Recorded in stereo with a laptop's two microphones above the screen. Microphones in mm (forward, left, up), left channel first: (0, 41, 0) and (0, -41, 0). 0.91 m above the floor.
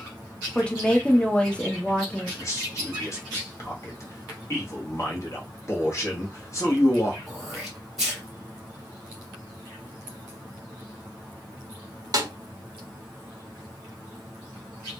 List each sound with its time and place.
0.6 s a woman speaking: 10° left (ahead or behind), 0.6 m
2.4 s a man speaking: 40° left (ahead or behind), 1.0 m
7.3 s throat clearing: 5° right (ahead or behind), 1.2 m
12.1 s a snare drum: 50° right (ahead or behind), 0.5 m